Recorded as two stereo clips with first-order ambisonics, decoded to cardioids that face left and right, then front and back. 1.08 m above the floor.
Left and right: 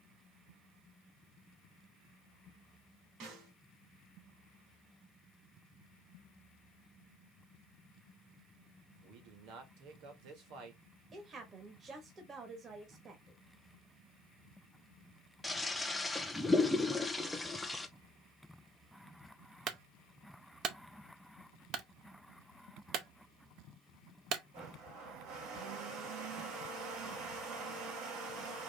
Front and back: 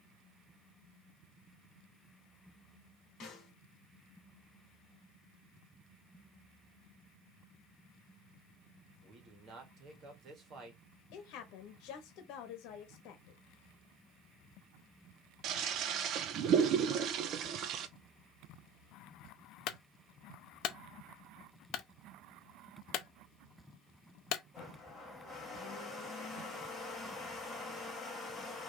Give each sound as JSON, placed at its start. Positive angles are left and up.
{"t": 3.2, "sound": "a snare drum", "azimuth_deg": -55, "distance_m": 2.5}
{"t": 8.9, "sound": "a man speaking", "azimuth_deg": -120, "distance_m": 1.9}
{"t": 11.1, "sound": "a woman speaking", "azimuth_deg": -25, "distance_m": 1.2}
{"t": 15.4, "sound": "a toilet flushing", "azimuth_deg": 175, "distance_m": 0.6}
{"t": 19.7, "sound": "a clunk", "azimuth_deg": -40, "distance_m": 0.6}
{"t": 24.5, "sound": "a blender", "azimuth_deg": -80, "distance_m": 2.0}